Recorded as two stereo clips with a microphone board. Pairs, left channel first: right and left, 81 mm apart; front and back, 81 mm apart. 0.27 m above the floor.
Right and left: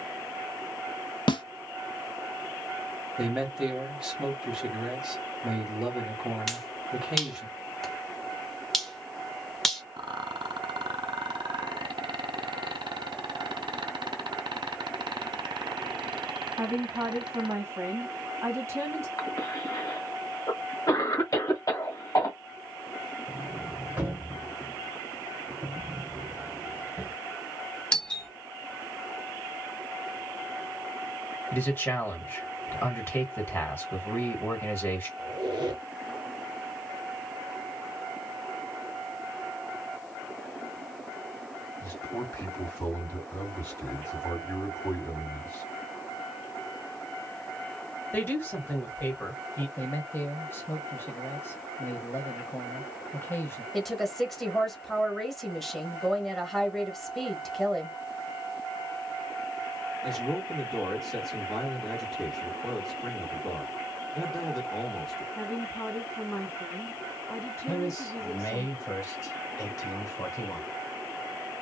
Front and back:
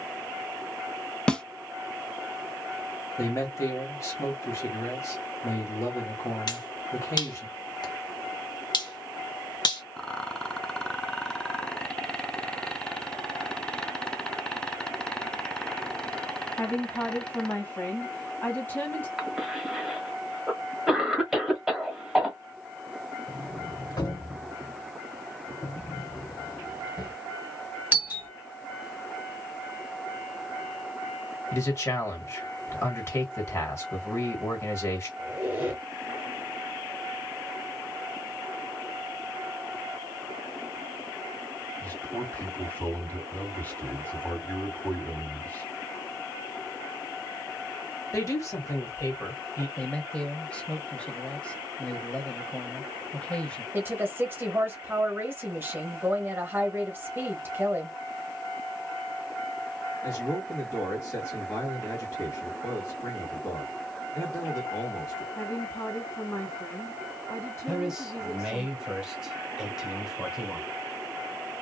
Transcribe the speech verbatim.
They met there, smoked their cigarettes, made love in a corner, occasionally. Having parted from my friend, I determined... It is a challenge to undertake the task of reorganization. These poor people fell into ambuscades of our Iroquois enemies. They do something with paper. They met there, smoked their cigarettes, made love in a corner, occasionally. It took a sixty horsepower racing machine going at a high rate of speed to kill him. As you open the door, it sets in violent agitation a coiled spring in the dark, and a bell that almost... Having parted from my friend, I determined to visit... It was May first, eighteen forty-one.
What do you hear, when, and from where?
1.3 s a snare drum: 75° right, 0.6 m
3.2 s a man speaking: 20° left, 1.5 m
6.5 s a finger snap: 5° right, 1.3 m
10.0 s a rattle: 80° left, 0.6 m
16.6 s a woman speaking: 60° left, 1.3 m
19.2 s a cough: 95° right, 1.5 m
23.3 s a sliding door: 30° left, 1.4 m
27.9 s a doorbell: 150° right, 1.6 m
31.5 s a man speaking: 40° right, 2.0 m
35.2 s a squeak: 115° left, 0.9 m
41.8 s a man speaking: 50° right, 2 m
48.1 s a woman speaking: 35° right, 1.9 m
49.8 s a man speaking: 60° right, 1.1 m
53.7 s a woman speaking: 175° right, 1.1 m
60.0 s a man speaking: 10° right, 1.7 m
65.3 s a woman speaking: 35° right, 2 m
67.7 s a man speaking: 100° right, 1.4 m